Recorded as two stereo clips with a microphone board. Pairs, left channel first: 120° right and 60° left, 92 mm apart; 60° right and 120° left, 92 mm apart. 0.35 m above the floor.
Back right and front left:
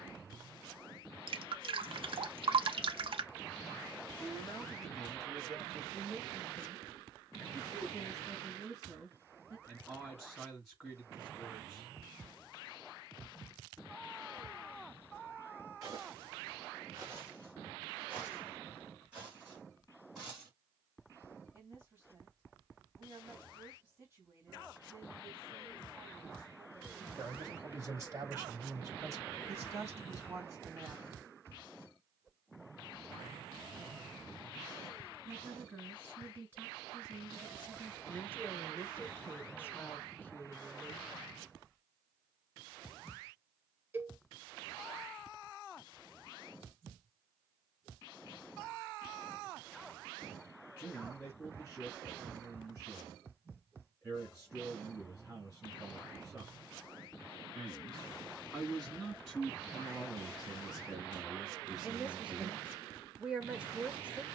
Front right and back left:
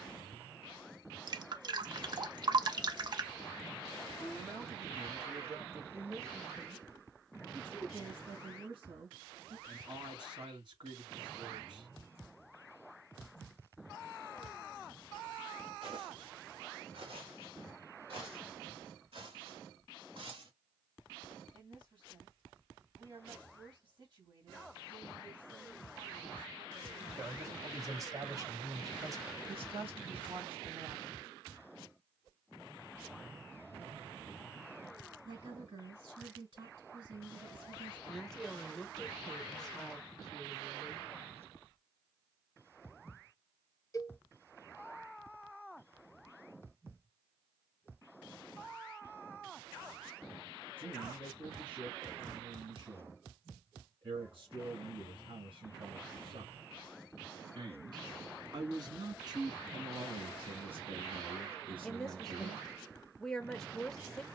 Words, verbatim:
amount of wind was roughly three. It's okay, it's nothing worse though. An odd silence greeted these words. In this respect, we are much worse situated than the same all these established rules principles. Discussed with what's the matter. However, girls will be tacticals in the Pacific. Nancy only looked at Kate and smiled peculiarly. Soon they pulled the ship and in the shore. Eric strolled into his house and called for supper. And I was not to come along with in this thing now, yes, this In this respect, we are much worse situated.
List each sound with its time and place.
1.3 s dripping: 80° left, 0.6 m
4.2 s a man speaking: 155° left, 1.8 m
5.9 s a woman speaking: 135° left, 1.3 m
7.5 s a woman speaking: 140° left, 4.5 m
9.7 s a man speaking: 145° left, 3 m
15.8 s footsteps: 110° left, 1.3 m; by 20.5 s 140° left, 4.5 m
21.5 s a woman speaking: 120° left, 2.5 m
27.2 s a man speaking: 100° left, 1.9 m
29.5 s a woman speaking: 120° left, 2.5 m
35.2 s a woman speaking: 130° left, 4.5 m
38.1 s a woman speaking: 140° right, 1.2 m
43.9 s a cowbell: 5° right, 0.6 m
50.8 s a man speaking: 130° left, 3.5 m
57.5 s a man speaking: 150° left, 2.5 m
59.7 s a man speaking: 140° left, 3.5 m
61.8 s a woman speaking: 10° left, 0.8 m